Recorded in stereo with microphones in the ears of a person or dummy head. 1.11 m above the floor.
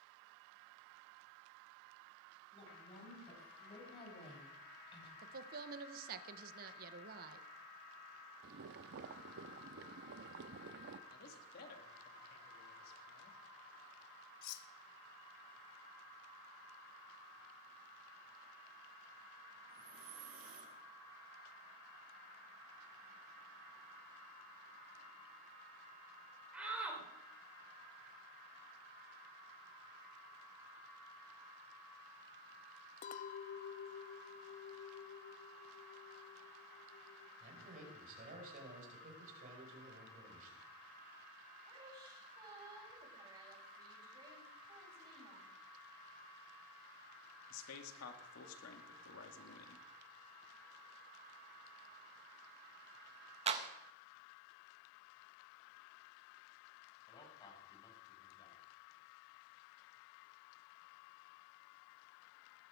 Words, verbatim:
Let one foot float my way, and that the fulfillment of the second has not yet arrived. Now this is better. We set ourselves to put this strategy in operation. The spades caught the full strength of the rising wind.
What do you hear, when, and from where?
2.5 s a woman speaking: 35° left (ahead or behind), 9 m; by 5.1 s 30° left (ahead or behind), 5.5 m
5.2 s a woman speaking: 50° right (ahead or behind), 1.1 m
8.4 s boiling: 60° right (ahead or behind), 0.8 m
11.1 s a man speaking: 55° left (ahead or behind), 2.5 m
14.4 s cutlery clinking: 60° left (ahead or behind), 0.9 m
19.7 s breathing: 85° right, 5.5 m
26.5 s a shout: 5° right (ahead or behind), 4 m
33.0 s a clink: 45° left (ahead or behind), 0.7 m
37.4 s a man speaking: 45° right (ahead or behind), 6 m
41.7 s a woman speaking: 30° right (ahead or behind), 6.5 m
47.5 s a man speaking: 80° left, 2 m
53.5 s a clap: 35° right (ahead or behind), 1.1 m
57.1 s a man speaking: 25° left (ahead or behind), 6.5 m